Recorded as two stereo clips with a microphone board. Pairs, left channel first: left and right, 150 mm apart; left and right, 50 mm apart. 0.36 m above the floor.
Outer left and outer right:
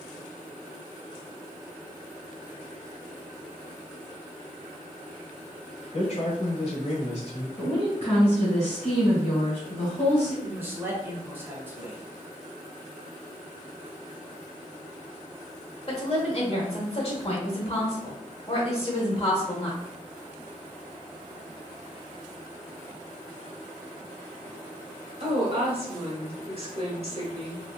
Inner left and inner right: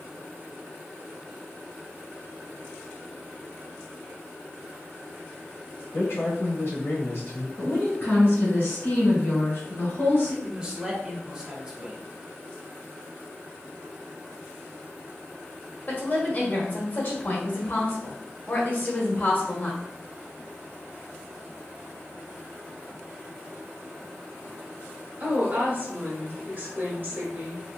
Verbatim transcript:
Their trifling disagreement is too. But when it comes to this scheme of yours, the whole scheme, just let impulse have its way. But to live in ignorance at such a point was impossible, or at least it was impossible now. Oh, Aslan, exclaimed Signy,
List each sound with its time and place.
5.9 s a man speaking: 50° left (ahead or behind), 1.3 m
7.6 s a woman speaking: 45° left (ahead or behind), 2.0 m
10.4 s a man speaking: 15° right (ahead or behind), 0.9 m
15.9 s a woman speaking: 45° left (ahead or behind), 1.1 m
25.2 s a woman speaking: 40° right (ahead or behind), 1.3 m